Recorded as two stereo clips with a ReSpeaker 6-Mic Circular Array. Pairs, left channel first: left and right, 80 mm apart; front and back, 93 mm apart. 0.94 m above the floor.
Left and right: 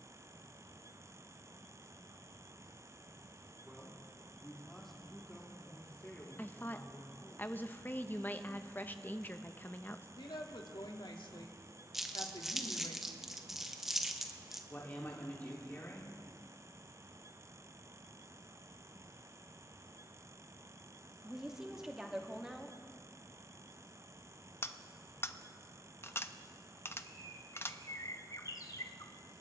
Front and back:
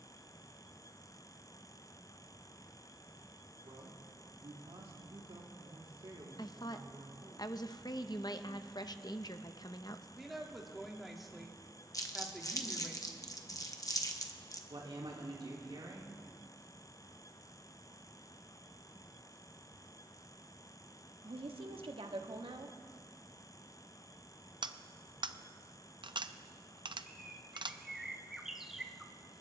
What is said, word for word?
I thought I was afraid you might add fresh danger by coming out. Meetup was going nicely. After you knew it, Will you see Mister Gathercole now?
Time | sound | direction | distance
3.6 | a man speaking | 170° right | 2.5 m
6.4 | a woman speaking | 30° left | 0.7 m
10.2 | a woman speaking | 90° left | 1.7 m
11.9 | crumpling | 5° right | 1.0 m
14.7 | a woman speaking | 155° left | 2.5 m
21.2 | a woman speaking | 175° right | 1.3 m
24.6 | cutlery clinking | 150° left | 0.5 m
27.1 | a bird | 95° left | 1.1 m